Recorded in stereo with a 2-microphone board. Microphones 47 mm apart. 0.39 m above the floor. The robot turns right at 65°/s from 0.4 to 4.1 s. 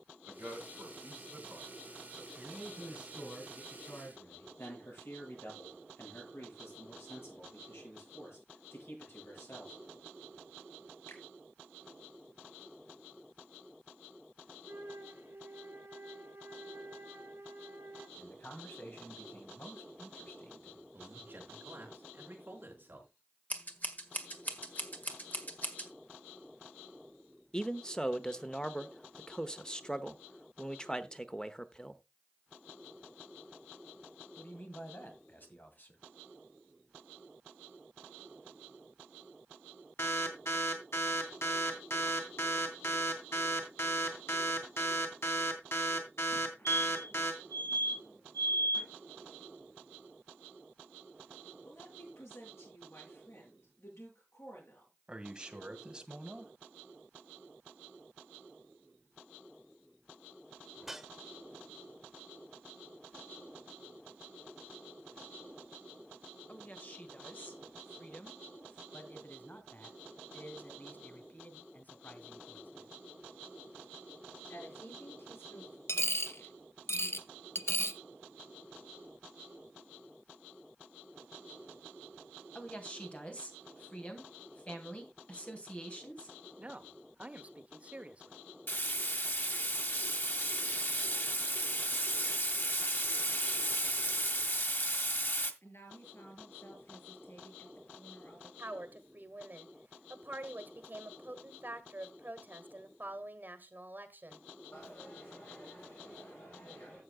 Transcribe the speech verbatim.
Then her fear redoubled, and her grief was the more sensible because she was forced to keep it to herself. And the conversation became most interesting when it gently collapsed and refolded itself. Even so does the Narber Lycosa struggle when we try to take away her pill. What do you mean by that? Asked the officer. Let me present to you my friend, the Duke Coronel. Are you sure of this, Mona? She does. Freedom. But if it is not that, it is at least a repeated and surprising coincidence. At a heaping teaspoon. Oh yes, she does. Freedom, family, associations. No, I am speaking seriously. To free women, a party which became a potent factor of protest in the following national election.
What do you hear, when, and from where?
0.3 s a man speaking: 55° right (ahead or behind), 4 m; by 2.3 s 5° right (ahead or behind), 4 m
2.4 s a man speaking: 50° right, 4 m; by 4.5 s 65° left, 4 m
4.6 s a man speaking: 70° left (ahead or behind), 7.5 m
11.1 s a finger snap: 70° left (ahead or behind), 6.5 m
14.6 s a flute: 60° right (ahead or behind), 3 m
18.2 s a man speaking: 50° left (ahead or behind), 3 m
20.9 s a man speaking: 45° right (ahead or behind), 5 m
23.5 s scissors: 35° left (ahead or behind), 1.6 m
27.5 s a man speaking: 20° left (ahead or behind), 0.8 m
34.4 s a man speaking: 45° left (ahead or behind), 2 m
40.0 s an alarm: 70° left (ahead or behind), 3 m
46.3 s a fire alarm: 60° left (ahead or behind), 8.5 m
51.6 s a woman speaking: 75° left (ahead or behind), 8.5 m
55.1 s a man speaking: 15° right (ahead or behind), 2.0 m
60.8 s a whoosh: 5° right (ahead or behind), 1.1 m
66.5 s a woman speaking: 40° left (ahead or behind), 1.7 m
68.9 s a man speaking: 45° left (ahead or behind), 2.5 m
74.5 s a woman speaking: 80° left, 7.5 m
75.9 s a dropped coin: 60° left (ahead or behind), 0.6 m
82.5 s a woman speaking: 30° left (ahead or behind), 3 m
86.6 s a man speaking: 30° right (ahead or behind), 1.0 m
88.7 s frying: 50° left (ahead or behind), 1.4 m
95.6 s a woman speaking: 60° left (ahead or behind), 6.5 m
98.6 s a woman speaking: 45° right (ahead or behind), 1.9 m
104.7 s a dropped coin: 65° left (ahead or behind), 9.5 m